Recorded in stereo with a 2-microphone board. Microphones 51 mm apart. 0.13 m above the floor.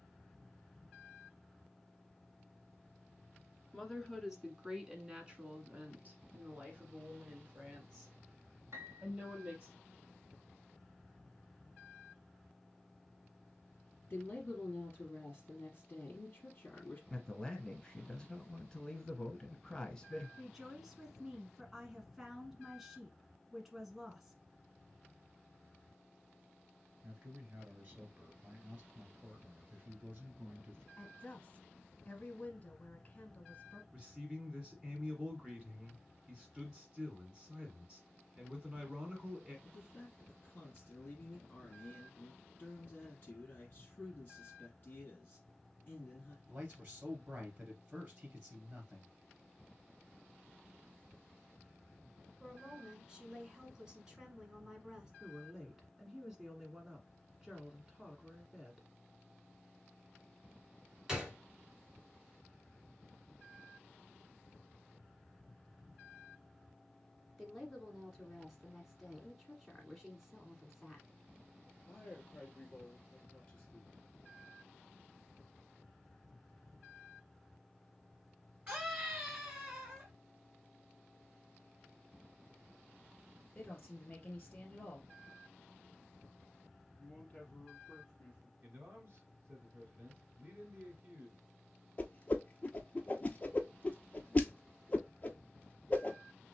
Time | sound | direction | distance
3.7 | a woman speaking | 5° left (ahead or behind) | 1.4 m
8.7 | a piano | 55° right (ahead or behind) | 1.2 m
14.1 | a woman speaking | 35° left (ahead or behind) | 2.5 m
17.1 | a man speaking | 15° left (ahead or behind) | 1.1 m
20.4 | a woman speaking | 10° right (ahead or behind) | 1.5 m
27.0 | a man speaking | 40° right (ahead or behind) | 2 m
31.0 | a woman speaking | 25° left (ahead or behind) | 1.4 m
33.9 | a man speaking | 20° right (ahead or behind) | 1.6 m
39.6 | a man speaking | 35° left (ahead or behind) | 2.5 m
46.5 | a man speaking | 35° right (ahead or behind) | 2.5 m
52.4 | a woman speaking | 15° right (ahead or behind) | 1.7 m
55.2 | a woman speaking | 10° right (ahead or behind) | 1.3 m
61.1 | a gunshot | 10° right (ahead or behind) | 1.4 m
67.4 | a woman speaking | centre (ahead or behind) | 1.5 m
71.9 | a man speaking | 20° left (ahead or behind) | 2.5 m
78.7 | a scream | 30° right (ahead or behind) | 2 m
83.5 | a woman speaking | 30° left (ahead or behind) | 2.5 m
87.0 | a man speaking | 35° left (ahead or behind) | 2.5 m
88.6 | a man speaking | 50° right (ahead or behind) | 2 m
92.0 | a whoosh | 35° left (ahead or behind) | 0.7 m